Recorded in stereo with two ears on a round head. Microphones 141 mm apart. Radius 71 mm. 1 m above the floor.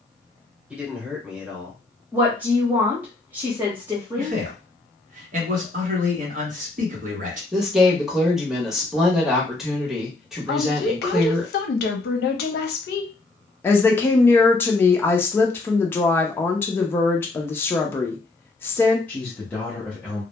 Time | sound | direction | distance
0.7 | a man speaking | 5° right (ahead or behind) | 0.9 m
2.1 | a woman speaking | 10° right (ahead or behind) | 1.1 m
4.2 | a man speaking | 50° right (ahead or behind) | 0.9 m
7.5 | a woman speaking | centre (ahead or behind) | 0.9 m
10.5 | a woman speaking | 70° left (ahead or behind) | 0.7 m
13.6 | a woman speaking | 15° left (ahead or behind) | 0.5 m
19.1 | a man speaking | 10° left (ahead or behind) | 0.7 m